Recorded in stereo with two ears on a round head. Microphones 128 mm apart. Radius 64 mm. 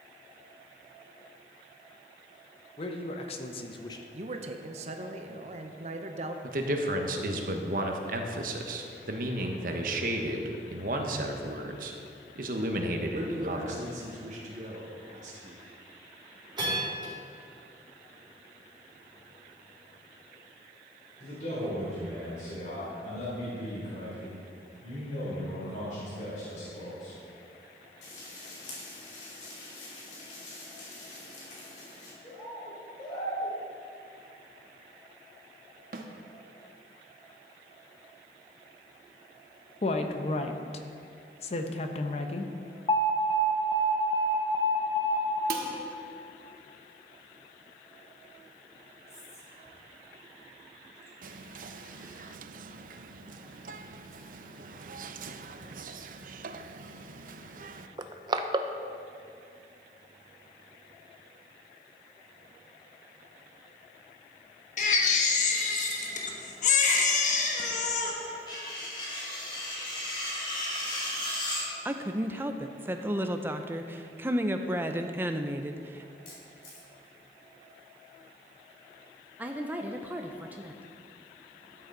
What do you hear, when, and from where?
2.8 s a man speaking: 35° left (ahead or behind), 1.2 m; by 4.0 s 20° left (ahead or behind), 0.8 m
4.1 s a man speaking: 45° right (ahead or behind), 0.8 m
6.4 s a man speaking: 60° right (ahead or behind), 1.1 m
13.1 s a man speaking: 50° right (ahead or behind), 1.4 m
16.6 s a bell: 30° right (ahead or behind), 4 m
21.2 s a man speaking: 50° left (ahead or behind), 3 m
28.0 s frying: 80° left, 3 m
32.2 s a bird: 30° left (ahead or behind), 3.5 m
35.9 s a snare drum: 60° right (ahead or behind), 0.9 m
39.8 s a woman speaking: 45° left (ahead or behind), 0.8 m
42.9 s an alarm: 30° left (ahead or behind), 1.2 m
45.5 s dishes clattering: 65° right (ahead or behind), 1.2 m
49.1 s whispering: 20° left (ahead or behind), 2.5 m
51.2 s whispering: 60° right (ahead or behind), 0.6 m
58.0 s crushing: 30° right (ahead or behind), 0.5 m
64.8 s a baby crying: 50° left (ahead or behind), 1.1 m
68.5 s cutlery clinking: 30° left (ahead or behind), 2.5 m
71.8 s a woman speaking: 15° right (ahead or behind), 0.5 m
76.2 s a camera shutter: 85° left, 4 m
79.4 s a woman speaking: 10° right (ahead or behind), 0.6 m